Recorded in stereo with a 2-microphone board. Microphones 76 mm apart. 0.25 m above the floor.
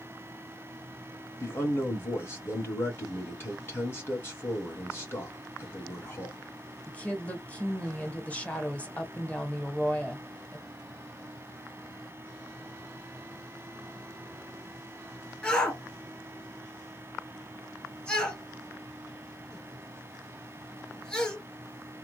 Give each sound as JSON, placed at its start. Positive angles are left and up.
{"t": 1.4, "sound": "a man speaking", "side_deg": 30, "distance_m": 2.5}
{"t": 6.9, "sound": "a woman speaking", "side_deg": 15, "distance_m": 1.5}
{"t": 15.4, "sound": "a shout", "side_deg": 10, "distance_m": 2.5}